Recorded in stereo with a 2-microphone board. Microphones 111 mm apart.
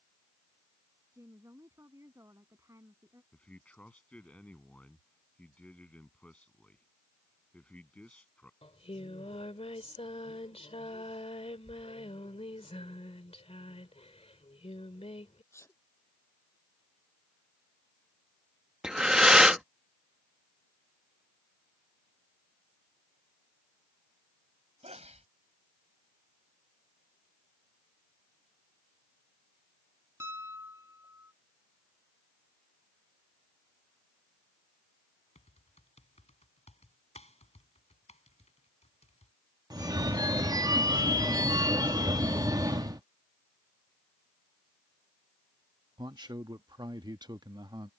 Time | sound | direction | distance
1.1 | a woman speaking | 25° right (ahead or behind) | ?
3.3 | a man speaking | 10° left (ahead or behind) | ?
8.6 | singing | 65° left (ahead or behind) | ?
15.5 | a sneeze | 25° left (ahead or behind) | ?
18.8 | breathing | 5° right (ahead or behind) | ?
24.8 | a sneeze | 80° right | ?
30.2 | a piano | 25° right (ahead or behind) | ?
35.4 | typing on a keyboard | 75° left (ahead or behind) | ?
39.7 | a phone ringing | 35° right (ahead or behind) | ?
46.0 | a man speaking | 40° right (ahead or behind) | ?